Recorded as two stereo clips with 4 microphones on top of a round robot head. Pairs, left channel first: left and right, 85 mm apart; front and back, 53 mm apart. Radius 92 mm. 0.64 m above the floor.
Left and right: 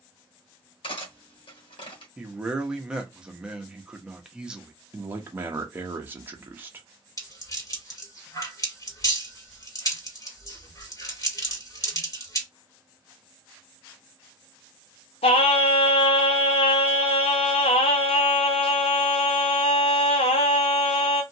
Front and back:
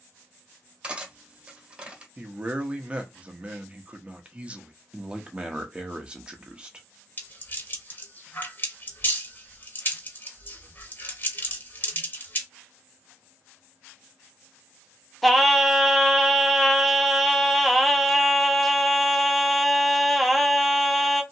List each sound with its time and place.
0.8 s cutlery clinking: 110° left, 1.5 m
2.2 s a man speaking: 155° right, 0.9 m
4.9 s a man speaking: 130° right, 0.7 m
7.2 s a rattle: 50° left, 1.9 m
15.2 s singing: 90° left, 0.5 m